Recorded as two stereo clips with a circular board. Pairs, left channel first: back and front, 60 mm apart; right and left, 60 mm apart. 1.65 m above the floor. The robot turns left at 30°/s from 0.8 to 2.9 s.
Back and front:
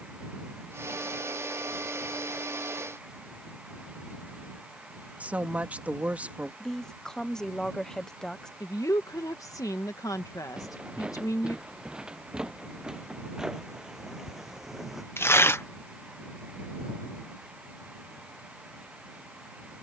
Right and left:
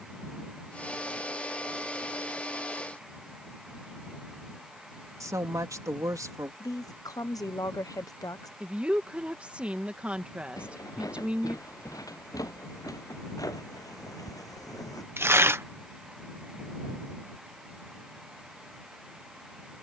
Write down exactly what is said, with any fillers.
So much the worse for these clumsy loggerhead ducks. If you could have seen the contrast between you...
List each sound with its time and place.
5.2 s a woman speaking: 65° left
6.6 s a woman speaking: 100° right
8.6 s a woman speaking: 160° left
10.6 s footsteps: 75° right; by 15.1 s 90° right
15.2 s tearing paper: 135° left